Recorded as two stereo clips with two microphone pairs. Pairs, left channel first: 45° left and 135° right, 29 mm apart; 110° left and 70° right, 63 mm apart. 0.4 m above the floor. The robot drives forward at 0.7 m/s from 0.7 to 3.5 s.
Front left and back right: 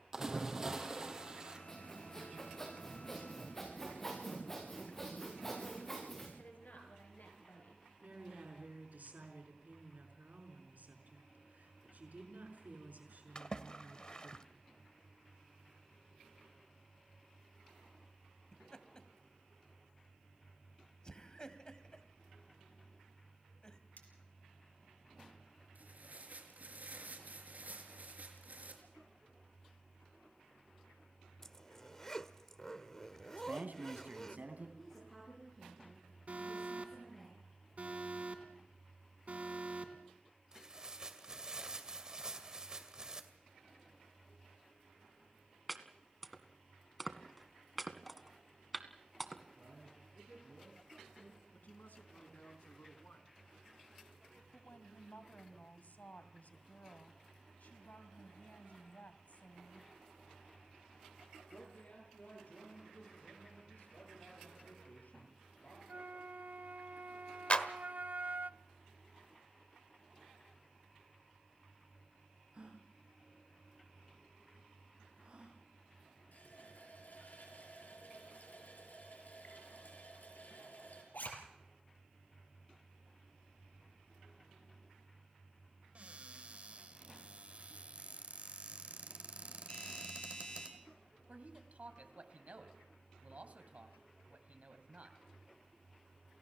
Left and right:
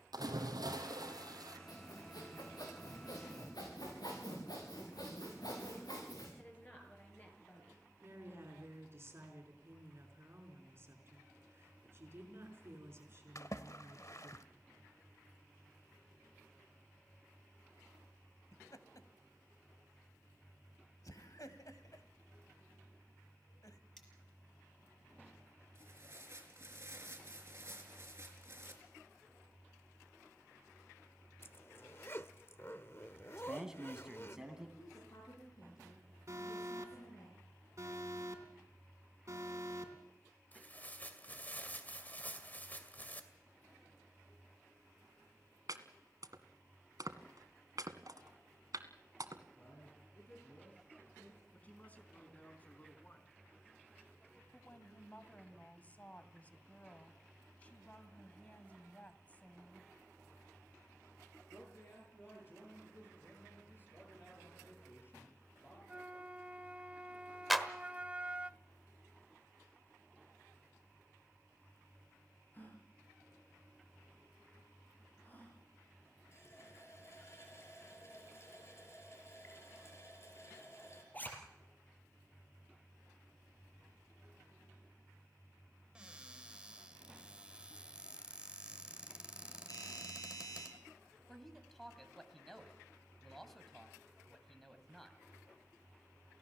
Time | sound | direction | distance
0.1 | a splash | 65° right | 3 m
1.7 | sawing | 110° left | 8.5 m
6.4 | a woman speaking | 45° left | 7 m
8.0 | a woman speaking | 120° right | 5.5 m
13.3 | a splash | 100° left | 1.2 m
18.5 | laughter | 100° left | 2 m
24.0 | cutlery clinking | 30° left | 5.5 m
25.8 | tearing paper | 120° right | 5 m
31.4 | a zipper | 110° left | 1.0 m
33.4 | a man speaking | 150° right | 3 m
34.8 | a woman speaking | 125° left | 7 m
36.3 | an alarm | 105° right | 3 m
40.5 | tearing paper | 165° left | 2 m
45.7 | chopping | 50° right | 1.7 m
49.5 | a man speaking | 170° left | 6 m
51.5 | a man speaking | 45° left | 3.5 m
54.5 | a woman speaking | 45° left | 2.5 m
61.5 | a man speaking | 60° left | 8.5 m
65.9 | a flute | 140° right | 0.6 m
67.5 | a clap | 20° left | 1.4 m
72.5 | a gasp | 170° left | 8.5 m
76.3 | a running tap | 65° left | 6 m
81.1 | a zipper | 50° left | 5 m
86.0 | a cupboard door | 140° right | 2 m
89.7 | a doorbell | 95° left | 10 m
91.3 | a man speaking | 165° right | 3 m